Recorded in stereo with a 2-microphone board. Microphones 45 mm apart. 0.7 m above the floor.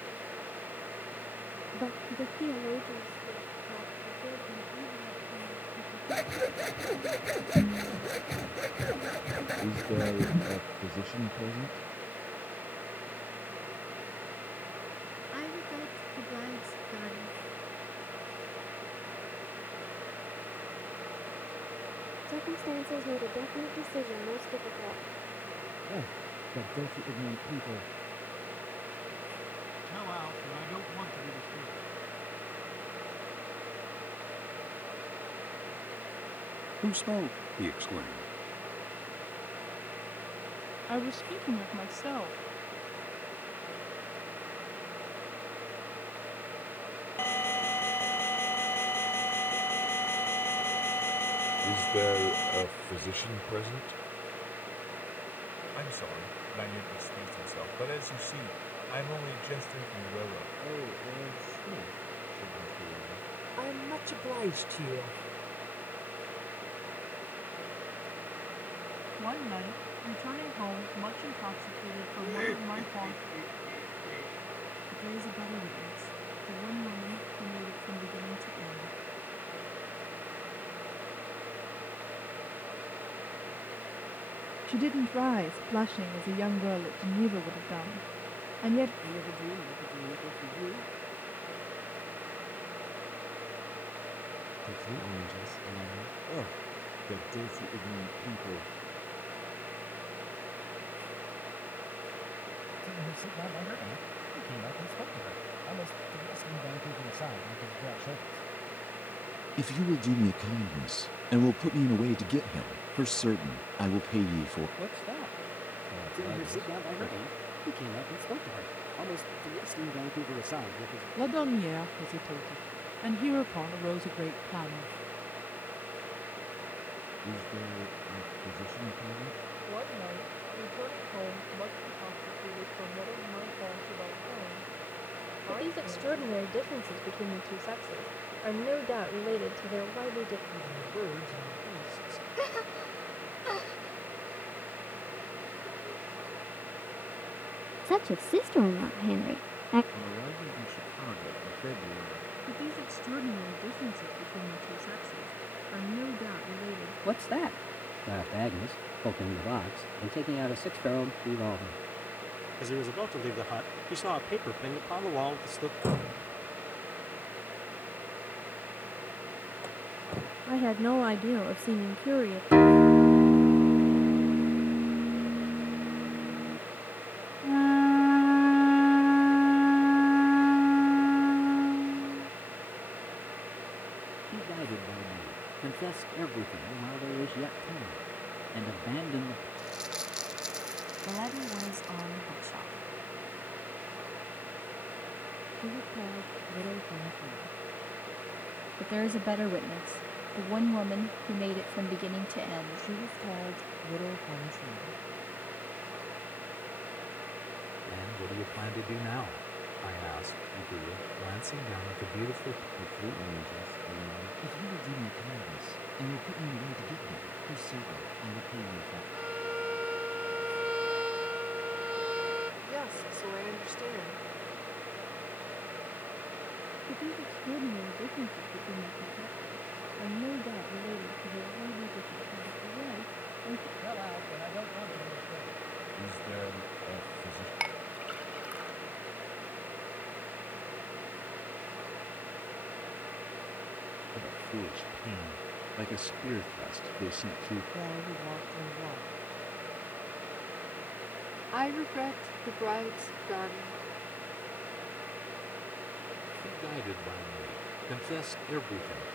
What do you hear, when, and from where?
1.7 s a woman speaking: centre (ahead or behind); by 6.0 s 75° left (ahead or behind)
6.1 s scissors: centre (ahead or behind)
9.6 s a man speaking: 5° right (ahead or behind)
15.3 s a woman speaking: 5° right (ahead or behind)
22.3 s a woman speaking: 70° right (ahead or behind)
25.9 s a man speaking: 80° right
29.9 s a man speaking: 30° left (ahead or behind)
36.8 s a man speaking: 45° right (ahead or behind)
40.9 s a woman speaking: centre (ahead or behind)
47.2 s an alarm: 60° left (ahead or behind)
51.6 s a man speaking: 50° left (ahead or behind)
55.8 s a man speaking: 55° left (ahead or behind)
60.6 s a man speaking: 60° right (ahead or behind)
63.6 s a woman speaking: 60° right (ahead or behind)
69.2 s a woman speaking: 65° right (ahead or behind)
72.2 s laughter: 5° left (ahead or behind)
74.9 s a woman speaking: 65° right (ahead or behind)
84.7 s a woman speaking: 35° right (ahead or behind)
89.0 s a woman speaking: 50° right (ahead or behind)
94.6 s a man speaking: 15° left (ahead or behind)
96.3 s a man speaking: 80° left
102.8 s a man speaking: 30° left (ahead or behind)
109.6 s a man speaking: 15° left (ahead or behind)
114.8 s a man speaking: 30° right (ahead or behind)
116.1 s a man speaking: 30° right (ahead or behind)
121.2 s a woman speaking: 15° left (ahead or behind)
127.2 s a man speaking: 80° right
129.7 s a woman speaking: 75° right (ahead or behind)
135.5 s a woman speaking: 5° left (ahead or behind)
140.5 s a man speaking: centre (ahead or behind)
142.4 s a gasp: 25° left (ahead or behind)
147.8 s a woman speaking: 15° right (ahead or behind)
149.9 s a man speaking: 65° left (ahead or behind)
152.5 s a woman speaking: 75° right (ahead or behind)
157.1 s a man speaking: 35° left (ahead or behind)
162.6 s a man speaking: 5° left (ahead or behind)
165.8 s a door slam: 60° right (ahead or behind)
170.5 s a woman speaking: 45° right (ahead or behind)
172.5 s a guitar: 45° right (ahead or behind)
177.4 s a flute: centre (ahead or behind)
184.3 s a man speaking: 55° left (ahead or behind)
189.6 s crumpling: 15° right (ahead or behind)
191.1 s a woman speaking: 65° right (ahead or behind)
195.5 s a woman speaking: 10° right (ahead or behind)
198.8 s a woman speaking: 35° right (ahead or behind)
202.8 s a woman speaking: 85° left
207.9 s a man speaking: 65° left (ahead or behind)
212.8 s a man speaking: 55° right (ahead or behind)
214.4 s a man speaking: 20° right (ahead or behind)
219.1 s a violin: 30° right (ahead or behind)
222.6 s a woman speaking: 30° right (ahead or behind)
226.9 s a woman speaking: 35° right (ahead or behind)
233.8 s a man speaking: 25° right (ahead or behind)
236.0 s a man speaking: 50° left (ahead or behind)
237.6 s a clink: 30° right (ahead or behind)
244.2 s a man speaking: 30° right (ahead or behind)
247.7 s a woman speaking: 90° right
251.5 s a woman speaking: 30° right (ahead or behind)
256.4 s a man speaking: 15° left (ahead or behind)